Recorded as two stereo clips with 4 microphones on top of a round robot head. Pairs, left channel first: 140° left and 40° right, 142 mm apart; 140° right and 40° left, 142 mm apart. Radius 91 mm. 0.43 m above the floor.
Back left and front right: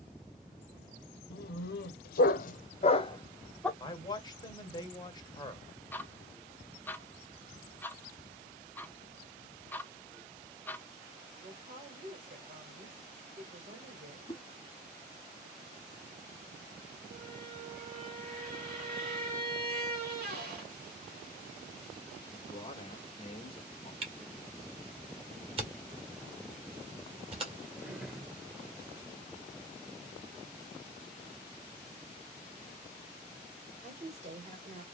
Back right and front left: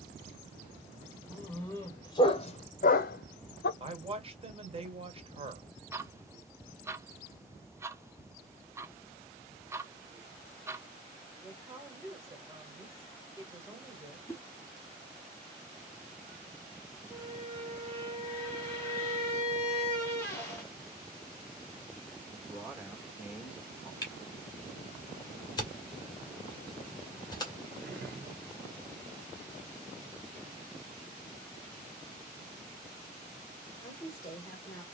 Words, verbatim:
I watched them and they watched her. They called you and said, um, it was only there. Water in the pot. Stay half an hour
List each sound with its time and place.
1.3 s a dog barking: 135° left, 1.1 m; by 3.7 s 135° right, 0.8 m
3.8 s a man speaking: 80° left, 1.4 m
5.9 s ticking: 80° left, 0.7 m
11.4 s a woman speaking: 25° right, 2.0 m
14.3 s a whoosh: 170° left, 1.0 m
17.1 s a squeak: 65° right, 2 m
22.3 s a man speaking: 115° left, 1.5 m
24.0 s a camera shutter: 85° right, 2.5 m
27.8 s a drawer: 45° left, 1.8 m
33.8 s a woman speaking: 75° right, 2.5 m